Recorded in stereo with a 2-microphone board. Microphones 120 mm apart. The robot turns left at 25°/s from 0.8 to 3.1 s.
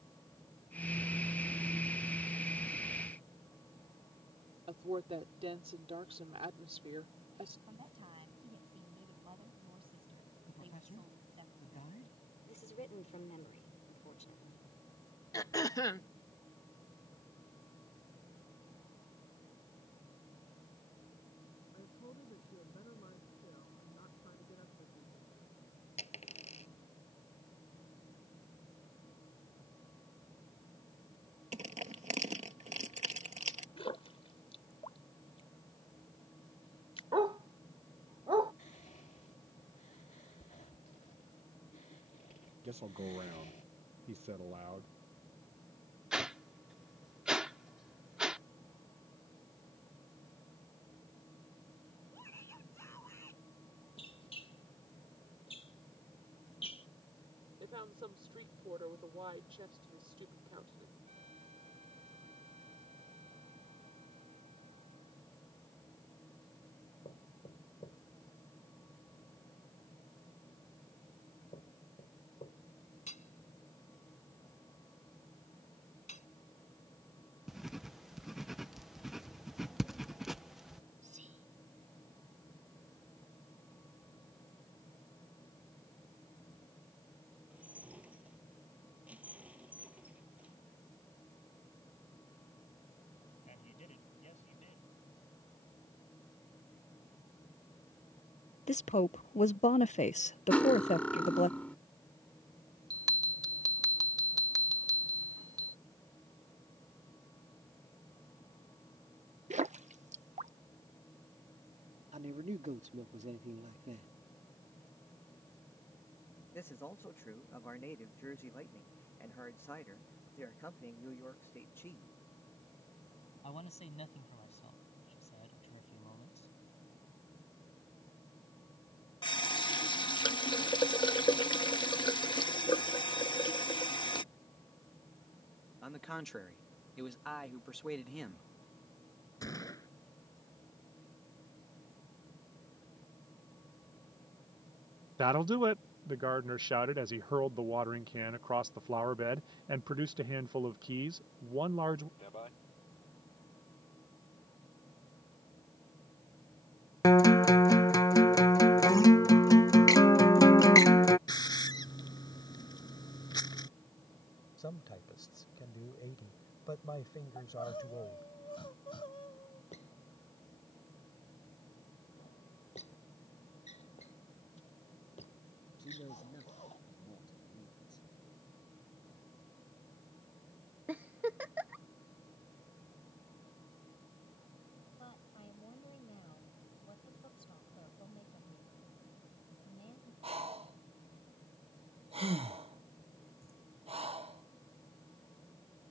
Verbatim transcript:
Athwart that dense and darksome atmosphere, as from that time he had seen neither mother nor sister. The professor who died? This is written from memory, unfortunately. I told her that she had better lie still and not try to get up with me. Guess I'll go around, he said aloud. They found some street porter with a wide chest and a stupid countenance. This pope was Boniface, the fourth after the Blessed. I never knew goat's milk was anything like that. This is also true of our native Jersey Lightning and hard cider, their accompanying New York State cheese. I want to say nothing for myself, she said after a few moments. On the contrary, it was I who persuaded him. That'll do it, the gardener shouted as he hurled the watering can across the flower bed and produced a handful of keys, one large... Some typists can do eighty, but my fingers are too old. She knows nothing of mortal needs. But I am wondering now, what the bookstall clerk will make of me. The man who...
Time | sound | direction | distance
4.7 | a woman speaking | 55° right (ahead or behind) | ?
7.7 | a woman speaking | 50° right (ahead or behind) | ?
10.5 | a man speaking | 75° left (ahead or behind) | ?
12.4 | a woman speaking | 65° left (ahead or behind) | ?
15.3 | throat clearing | 30° left (ahead or behind) | ?
21.7 | a woman speaking | 45° left (ahead or behind) | ?
26.0 | a dropped coin | 65° left (ahead or behind) | ?
31.5 | crushing | 70° right (ahead or behind) | ?
33.8 | a splash | 50° left (ahead or behind) | ?
37.1 | a dog barking | 40° right (ahead or behind) | ?
38.6 | whispering | 80° left | ?
42.6 | a man speaking | 60° right (ahead or behind) | ?
46.1 | a whoosh | 5° right (ahead or behind) | ?
52.1 | a shout | 20° left (ahead or behind) | ?
54.0 | a squeak | 50° left (ahead or behind) | ?
57.6 | a woman speaking | 45° right (ahead or behind) | ?
61.1 | a trumpet | 65° right (ahead or behind) | ?
67.0 | knocking | 70° left (ahead or behind) | ?
73.1 | hammering | 80° left | ?
77.5 | writing | 5° right (ahead or behind) | ?
81.0 | whispering | 80° right | ?
87.5 | dishes clattering | 10° right (ahead or behind) | ?
93.5 | a man speaking | 70° left (ahead or behind) | ?
98.7 | a woman speaking | 75° left (ahead or behind) | ?
100.5 | cutlery clinking | 10° left (ahead or behind) | ?
102.9 | a bell | 30° right (ahead or behind) | ?
109.5 | a splash | 75° right (ahead or behind) | ?
112.1 | a man speaking | 75° right (ahead or behind) | ?
116.5 | a man speaking | 20° left (ahead or behind) | ?
123.4 | a man speaking | 60° left (ahead or behind) | ?
129.2 | a running tap | 40° left (ahead or behind) | ?
135.8 | a man speaking | 5° left (ahead or behind) | ?
139.4 | a gunshot | 30° left (ahead or behind) | ?
145.2 | a man speaking | 40° right (ahead or behind) | ?
152.2 | a man speaking | 55° left (ahead or behind) | ?
157.0 | a guitar | 30° left (ahead or behind) | ?
161.3 | a hiss | 35° left (ahead or behind) | ?
164.6 | a man speaking | 35° left (ahead or behind) | ?
167.4 | crying | 45° left (ahead or behind) | ?
169.7 | a squeak | 65° left (ahead or behind) | ?
175.8 | a man speaking | 35° left (ahead or behind) | ?
180.9 | a giggle | 15° right (ahead or behind) | ?
185.0 | a woman speaking | 50° left (ahead or behind) | ?
190.2 | breathing | 55° right (ahead or behind) | ?